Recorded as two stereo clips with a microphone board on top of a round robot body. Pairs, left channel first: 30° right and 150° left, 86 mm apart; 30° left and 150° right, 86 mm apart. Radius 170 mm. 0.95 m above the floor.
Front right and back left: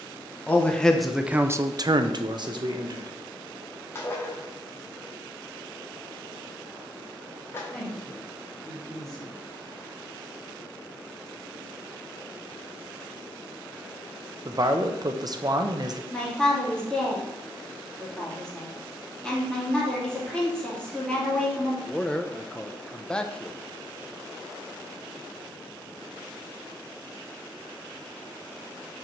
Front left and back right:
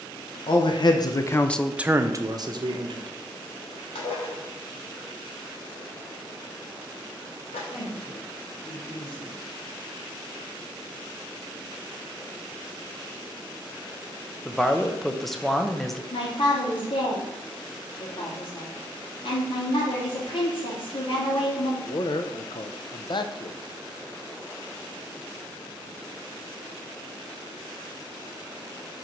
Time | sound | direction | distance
0.5 | a man speaking | 45° left | 1.2 m
4.0 | dishes clattering | 35° left | 1.2 m
7.7 | a woman speaking | 55° left | 2.5 m
14.4 | a man speaking | 115° left | 0.8 m
16.1 | a man speaking | 50° left | 2.5 m
21.9 | a man speaking | 50° left | 0.7 m